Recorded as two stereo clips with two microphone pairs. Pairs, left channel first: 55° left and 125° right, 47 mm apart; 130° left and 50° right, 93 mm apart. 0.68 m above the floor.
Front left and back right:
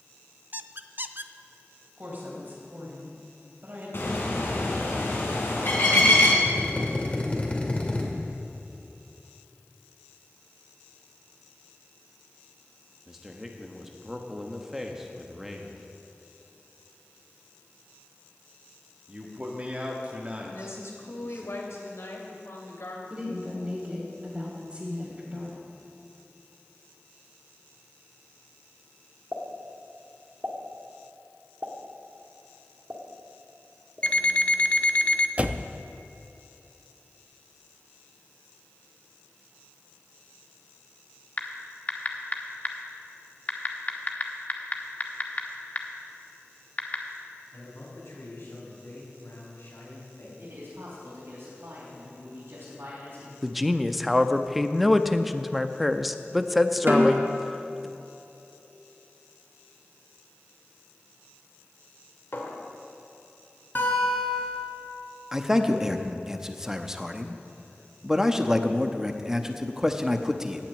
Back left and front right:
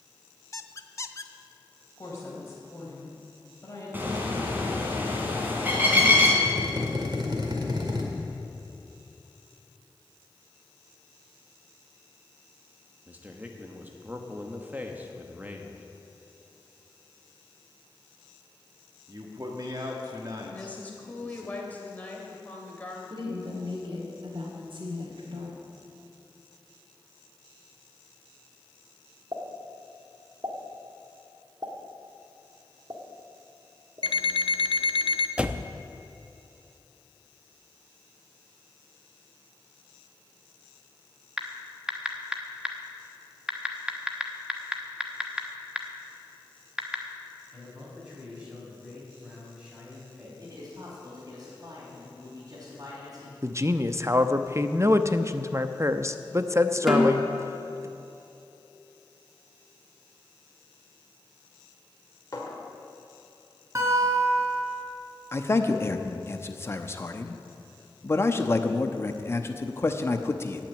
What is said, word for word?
Of course I would support him, but I had Mister Hickman was purple in the face with rage. You put me out tonight. Missus Cooley wiped the knife upon the garment. He didn't even make it a valid scene at the trial. And above the tree showed a big, round, shining face. It is possible to get a supply and it would be justified as... The genius, however, paid no attention to my prayers, but said sternly, I thank you, Ayrton, answered Cyrus Harding, but I should like a more direct answer to the question I put to you.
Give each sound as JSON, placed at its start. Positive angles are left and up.
{"t": 0.5, "sound": "a squeak", "azimuth_deg": -170, "distance_m": 0.6}
{"t": 2.0, "sound": "a woman speaking", "azimuth_deg": -170, "distance_m": 4.5}
{"t": 3.9, "sound": "a bird", "azimuth_deg": 20, "distance_m": 2.5}
{"t": 6.4, "sound": "a drill", "azimuth_deg": -10, "distance_m": 1.9}
{"t": 13.1, "sound": "a man speaking", "azimuth_deg": -70, "distance_m": 1.1}
{"t": 19.1, "sound": "a man speaking", "azimuth_deg": -80, "distance_m": 1.5}
{"t": 20.5, "sound": "a woman speaking", "azimuth_deg": 60, "distance_m": 3.0}
{"t": 23.1, "sound": "a woman speaking", "azimuth_deg": -70, "distance_m": 2.0}
{"t": 29.3, "sound": "a pop", "azimuth_deg": -85, "distance_m": 1.6}
{"t": 34.0, "sound": "an alarm clock", "azimuth_deg": 120, "distance_m": 0.6}
{"t": 35.4, "sound": "a door slam", "azimuth_deg": -115, "distance_m": 0.5}
{"t": 41.4, "sound": "typing on a keyboard", "azimuth_deg": 25, "distance_m": 1.1}
{"t": 47.5, "sound": "a man speaking", "azimuth_deg": 30, "distance_m": 5.0}
{"t": 50.4, "sound": "a man speaking", "azimuth_deg": -110, "distance_m": 3.5}
{"t": 53.4, "sound": "a man speaking", "azimuth_deg": -50, "distance_m": 0.5}
{"t": 56.9, "sound": "a snare drum", "azimuth_deg": -140, "distance_m": 1.7}
{"t": 62.3, "sound": "a clink", "azimuth_deg": 85, "distance_m": 1.9}
{"t": 63.8, "sound": "a guitar", "azimuth_deg": 10, "distance_m": 3.0}
{"t": 65.3, "sound": "a man speaking", "azimuth_deg": 165, "distance_m": 0.8}